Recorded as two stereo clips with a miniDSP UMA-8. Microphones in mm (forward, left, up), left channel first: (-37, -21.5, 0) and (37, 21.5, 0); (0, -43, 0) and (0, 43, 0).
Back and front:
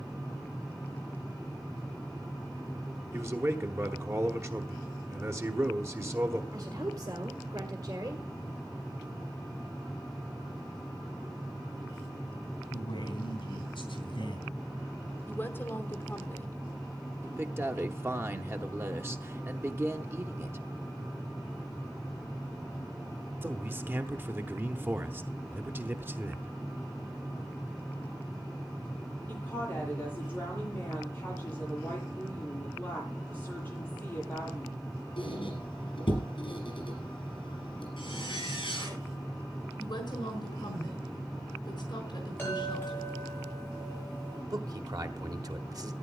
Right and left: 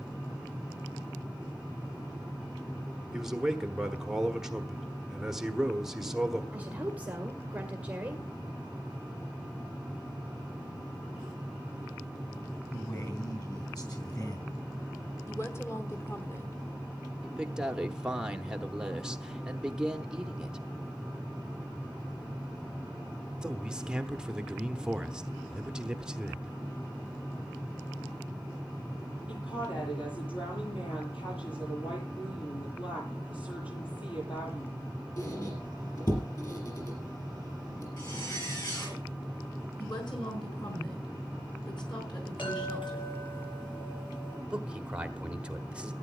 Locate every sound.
3.1 s a man speaking: 10° left, 1.4 m
6.5 s a woman speaking: 25° left, 1.7 m
12.7 s a man speaking: 135° right, 3.5 m
15.3 s a woman speaking: 105° right, 1.4 m
17.2 s a man speaking: 20° left, 0.9 m
23.4 s a man speaking: 25° left, 0.8 m
29.3 s a woman speaking: 80° right, 9.5 m
35.2 s a squeak: 135° right, 4 m
38.0 s a zipper: 130° right, 7 m
39.8 s a woman speaking: 120° right, 5 m
42.4 s a chime: 85° right, 7.5 m
44.5 s a man speaking: 15° left, 1.2 m